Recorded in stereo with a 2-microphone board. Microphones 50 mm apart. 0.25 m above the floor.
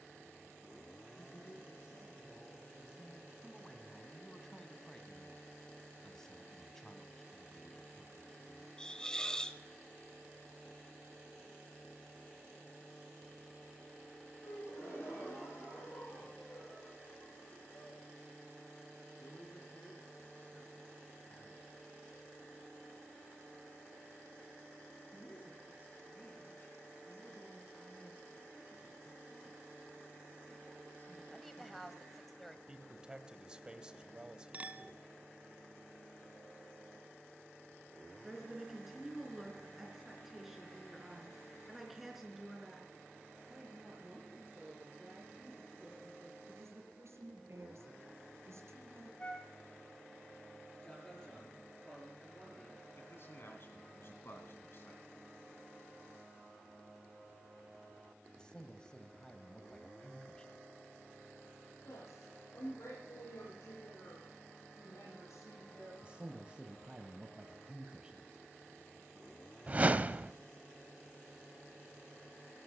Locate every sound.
1.1 s a man speaking: 70° left (ahead or behind), 7 m
3.4 s a man speaking: 10° left (ahead or behind), 1.9 m
8.8 s a hiss: 15° left (ahead or behind), 0.8 m
14.4 s a gasp: 60° left (ahead or behind), 8 m
19.2 s a man speaking: 35° left (ahead or behind), 3 m
25.1 s a woman speaking: 40° left (ahead or behind), 2.5 m
31.3 s a woman speaking: 5° left (ahead or behind), 1.0 m
32.7 s a man speaking: 20° right (ahead or behind), 1.0 m
34.5 s a clink: 35° right (ahead or behind), 0.9 m
38.2 s a woman speaking: 5° right (ahead or behind), 4 m
43.5 s a woman speaking: 15° right (ahead or behind), 4.5 m
46.5 s a woman speaking: 65° right (ahead or behind), 4.5 m
49.2 s a flute: 25° left (ahead or behind), 1.9 m
50.8 s a man speaking: 15° left (ahead or behind), 6 m
53.0 s a man speaking: 55° left (ahead or behind), 2.5 m
58.4 s a man speaking: 15° left (ahead or behind), 1.1 m
61.9 s a woman speaking: 80° left, 9.5 m
66.0 s a man speaking: 20° right (ahead or behind), 1.3 m
69.7 s a whoosh: 35° right (ahead or behind), 0.5 m